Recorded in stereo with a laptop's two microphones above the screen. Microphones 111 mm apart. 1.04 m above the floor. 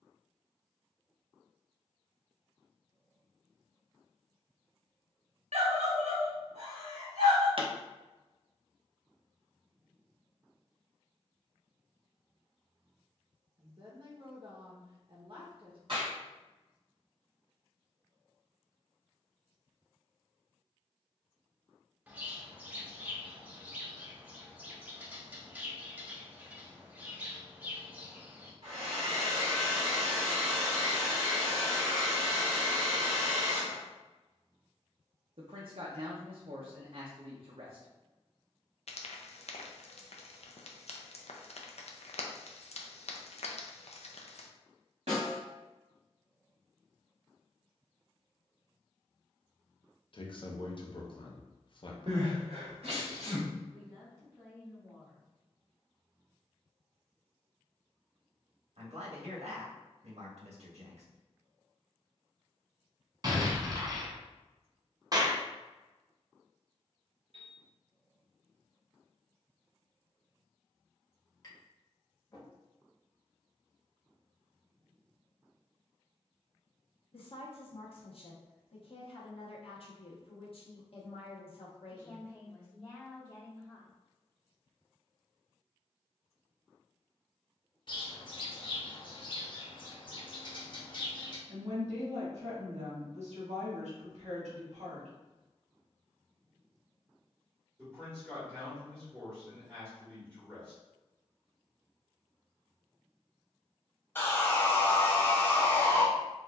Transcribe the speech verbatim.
And then they rode on and laughed at him. The prince got down from his horse and asked the leap to rest. Take subway to Brookline. Flight. We love to play in the water. I'm glad to hear that, remarked Mister Jenks. Besides his marksmanship, the kid had another attribute for which he admired himself greatly. The campaign was now getting hot. And when daylight threatened them, the survivors prepared to depart. The prince got down from his horse and asked leave to rest.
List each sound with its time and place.
5.5 s a scream: 80° right, 1.0 m; by 7.5 s 70° right (ahead or behind), 2 m
7.6 s a pop: 55° right (ahead or behind), 0.6 m
13.6 s a woman speaking: 50° right (ahead or behind), 0.9 m
15.9 s a clap: 45° right (ahead or behind), 1.7 m
22.1 s a bird: 15° right (ahead or behind), 0.9 m
28.6 s a hair dryer: 80° right, 2.0 m
35.4 s a man speaking: 60° right (ahead or behind), 0.7 m
38.9 s frying: 70° left (ahead or behind), 0.5 m
45.1 s a snare drum: 75° right (ahead or behind), 2.0 m
50.1 s a man speaking: 50° left (ahead or behind), 0.6 m
52.1 s crying: 65° right (ahead or behind), 1.8 m
53.7 s a woman speaking: 25° right (ahead or behind), 1.6 m
58.8 s a man speaking: 80° right, 1.3 m
63.2 s an explosion: 40° right (ahead or behind), 1.3 m
65.1 s a clap: 35° right (ahead or behind), 0.8 m
67.3 s a piano: 65° right (ahead or behind), 1.7 m
71.4 s tapping: 35° left (ahead or behind), 1.0 m
77.1 s a woman speaking: 60° left (ahead or behind), 1.4 m
81.9 s a woman speaking: 5° left (ahead or behind), 1.1 m
87.9 s a bird: 50° left (ahead or behind), 0.9 m
91.5 s a woman speaking: 85° right, 1.6 m
97.8 s a man speaking: 20° right (ahead or behind), 1.5 m
104.2 s sawing: 20° left (ahead or behind), 0.8 m